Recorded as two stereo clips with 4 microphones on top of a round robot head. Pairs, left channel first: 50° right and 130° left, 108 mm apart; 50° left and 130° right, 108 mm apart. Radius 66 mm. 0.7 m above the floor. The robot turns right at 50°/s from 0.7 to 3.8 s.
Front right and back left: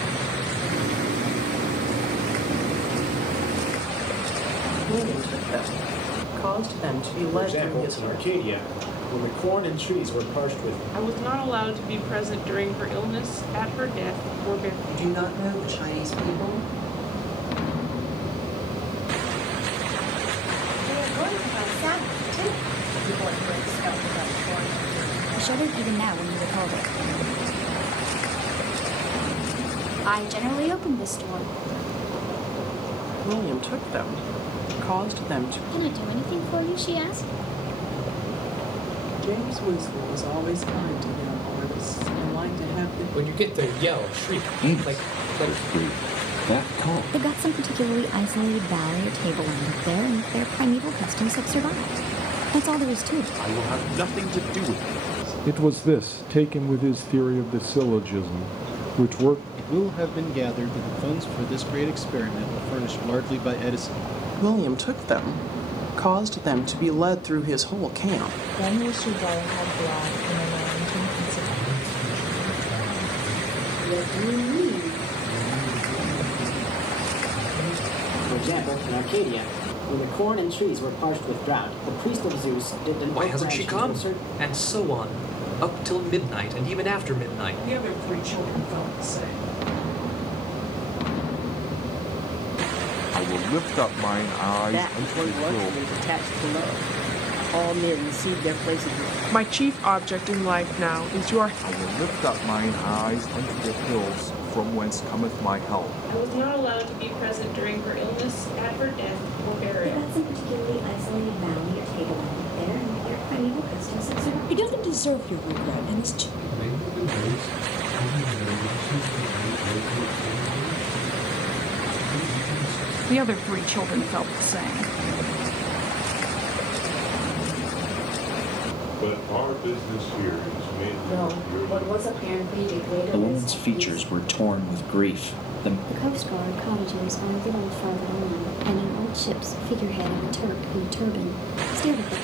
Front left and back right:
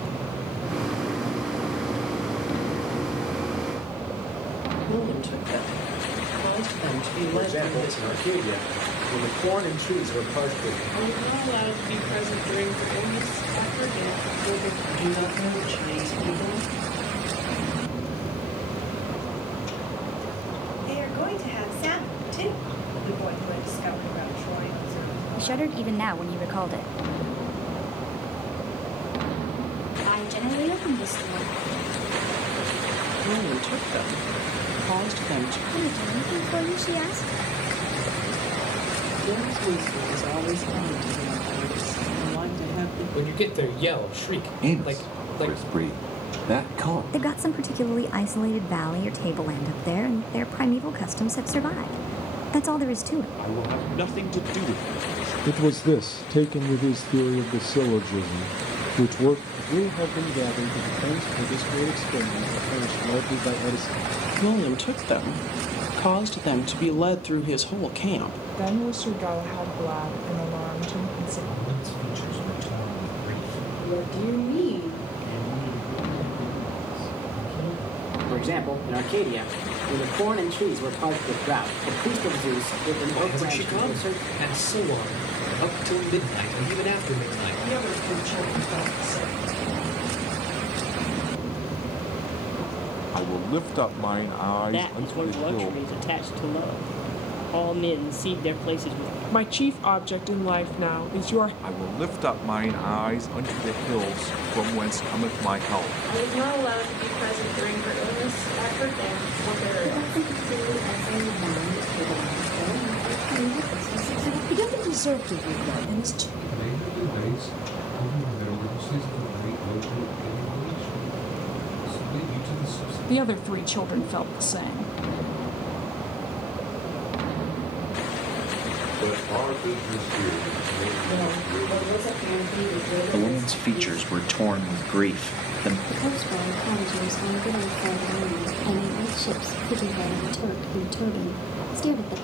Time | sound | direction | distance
4.9 | a woman speaking | 55° left | 2.5 m
7.3 | a man speaking | 5° right | 3 m
10.9 | a woman speaking | 50° left | 2 m
14.8 | a woman speaking | 65° left | 4 m
20.9 | a woman speaking | 65° left | 3.5 m
25.4 | a woman speaking | 155° left | 0.9 m
30.1 | a woman speaking | 45° left | 1.7 m
33.2 | a woman speaking | 155° right | 1.1 m
35.7 | a woman speaking | 10° right | 1.5 m
39.2 | a woman speaking | straight behind | 2 m
43.1 | a man speaking | 85° left | 1.9 m
44.6 | a man speaking | 75° right | 1.1 m
47.1 | a woman speaking | 105° left | 0.6 m
53.4 | a man speaking | 50° left | 1.0 m
55.5 | a man speaking | 65° left | 0.5 m
59.6 | a man speaking | 45° left | 0.7 m
64.4 | a woman speaking | 75° left | 0.9 m
68.6 | a woman speaking | 55° right | 0.9 m
71.5 | a man speaking | 25° left | 8 m
73.8 | a woman speaking | 80° left | 1.9 m
75.2 | a man speaking | straight ahead | 6.5 m
78.3 | a man speaking | 65° right | 1.6 m
83.2 | a man speaking | 35° left | 2 m
87.6 | a woman speaking | 115° left | 4.5 m
93.1 | a man speaking | 10° left | 0.7 m
94.7 | a man speaking | 70° left | 0.8 m
99.3 | a woman speaking | 45° left | 0.8 m
101.6 | a man speaking | 45° right | 0.9 m
106.1 | a woman speaking | 20° right | 4.5 m
109.8 | a woman speaking | 165° left | 2 m
114.5 | a woman speaking | 75° right | 1.2 m
116.4 | a man speaking | 95° left | 5.5 m
123.1 | a woman speaking | 60° left | 1.0 m
129.0 | a man speaking | 5° right | 2.5 m
131.1 | a woman speaking | 35° left | 3.5 m
133.1 | a man speaking | 35° right | 1.4 m
135.9 | a woman speaking | 95° left | 1.8 m